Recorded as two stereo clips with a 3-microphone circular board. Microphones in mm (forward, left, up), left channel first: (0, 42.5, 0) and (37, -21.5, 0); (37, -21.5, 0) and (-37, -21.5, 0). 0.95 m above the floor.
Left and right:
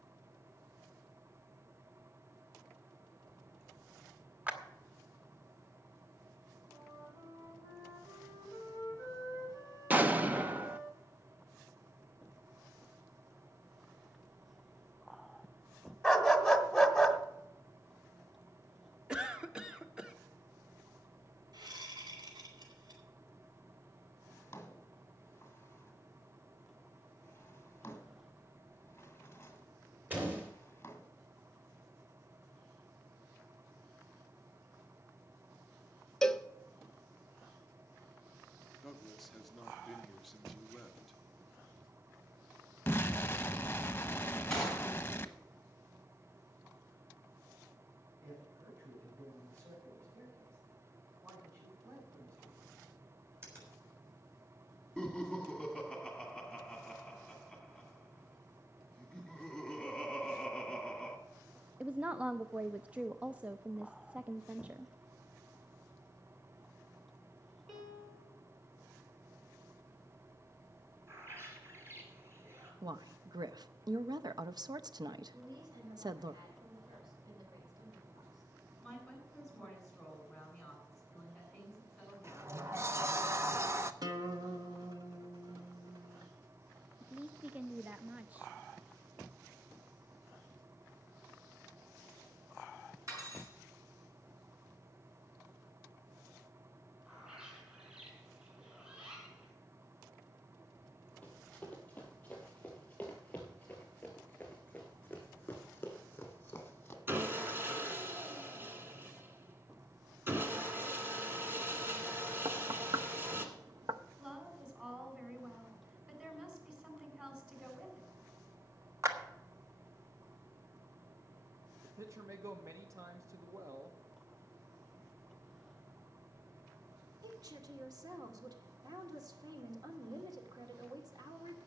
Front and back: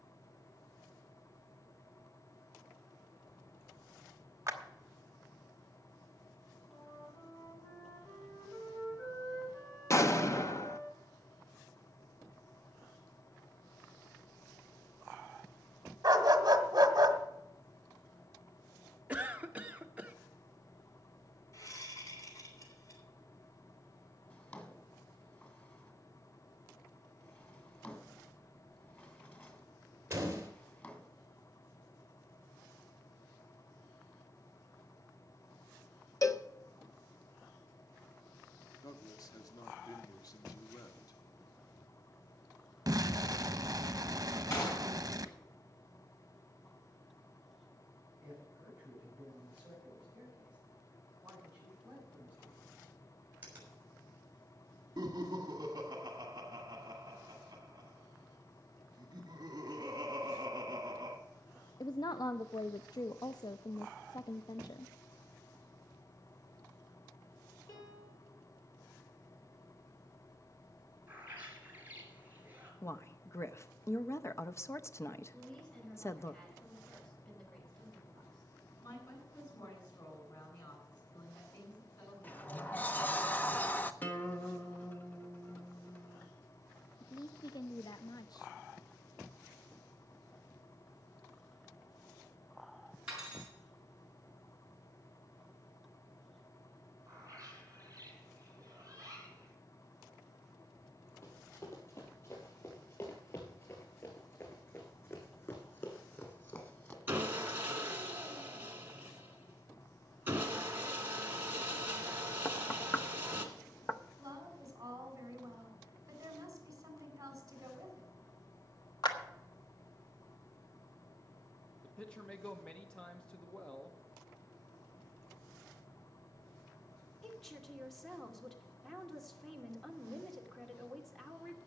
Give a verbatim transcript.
Douglas has not been here since you left. If Gertrude had been on the circuit staircase, why did she reflect from It was not long before he withdrew also from this second venture. Why, Griff, you're rather out of sorts tonight, said Lord. My wife was going to stroll around the office, feeling that things had settled down. At least he can do that much. The pitcher may go many times to the well. Picture to yourselves what boundless fame and unlimited credit awaits our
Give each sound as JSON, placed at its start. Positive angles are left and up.
{"t": 4.5, "sound": "a clap", "azimuth_deg": -130, "distance_m": 1.2}
{"t": 6.7, "sound": "a flute", "azimuth_deg": -25, "distance_m": 4.0}
{"t": 9.9, "sound": "an explosion", "azimuth_deg": -10, "distance_m": 0.9}
{"t": 16.0, "sound": "a dog barking", "azimuth_deg": -155, "distance_m": 1.2}
{"t": 19.1, "sound": "a cough", "azimuth_deg": -125, "distance_m": 1.0}
{"t": 21.5, "sound": "a whoosh", "azimuth_deg": -40, "distance_m": 3.5}
{"t": 24.3, "sound": "a drawer", "azimuth_deg": 65, "distance_m": 1.6}
{"t": 30.1, "sound": "a door slam", "azimuth_deg": -125, "distance_m": 3.0}
{"t": 36.2, "sound": "a cowbell", "azimuth_deg": 40, "distance_m": 0.7}
{"t": 38.8, "sound": "a man speaking", "azimuth_deg": 30, "distance_m": 1.3}
{"t": 42.9, "sound": "an explosion", "azimuth_deg": 175, "distance_m": 0.8}
{"t": 44.5, "sound": "crushing", "azimuth_deg": 40, "distance_m": 4.5}
{"t": 48.2, "sound": "a man speaking", "azimuth_deg": -110, "distance_m": 6.5}
{"t": 53.4, "sound": "a finger snap", "azimuth_deg": -115, "distance_m": 6.0}
{"t": 55.0, "sound": "laughter", "azimuth_deg": -145, "distance_m": 1.9}
{"t": 61.8, "sound": "a woman speaking", "azimuth_deg": 10, "distance_m": 0.5}
{"t": 67.7, "sound": "a piano", "azimuth_deg": 30, "distance_m": 5.0}
{"t": 71.1, "sound": "a bird", "azimuth_deg": -115, "distance_m": 3.0}
{"t": 72.8, "sound": "a woman speaking", "azimuth_deg": -50, "distance_m": 0.6}
{"t": 75.3, "sound": "a woman speaking", "azimuth_deg": -80, "distance_m": 6.0}
{"t": 78.8, "sound": "a woman speaking", "azimuth_deg": 30, "distance_m": 9.0}
{"t": 82.2, "sound": "a sliding door", "azimuth_deg": -50, "distance_m": 0.7}
{"t": 84.0, "sound": "a guitar", "azimuth_deg": -60, "distance_m": 1.4}
{"t": 87.0, "sound": "a woman speaking", "azimuth_deg": 5, "distance_m": 0.7}
{"t": 93.1, "sound": "cutlery clinking", "azimuth_deg": -100, "distance_m": 8.0}
{"t": 97.0, "sound": "a bird", "azimuth_deg": -135, "distance_m": 6.5}
{"t": 101.2, "sound": "running footsteps", "azimuth_deg": 50, "distance_m": 7.0}
{"t": 107.1, "sound": "sawing", "azimuth_deg": -120, "distance_m": 1.9}
{"t": 112.5, "sound": "knocking", "azimuth_deg": -65, "distance_m": 0.6}
{"t": 114.2, "sound": "a woman speaking", "azimuth_deg": -135, "distance_m": 3.5}
{"t": 119.0, "sound": "a clap", "azimuth_deg": -10, "distance_m": 1.3}
{"t": 121.8, "sound": "a man speaking", "azimuth_deg": -70, "distance_m": 1.1}
{"t": 127.2, "sound": "a woman speaking", "azimuth_deg": -85, "distance_m": 2.0}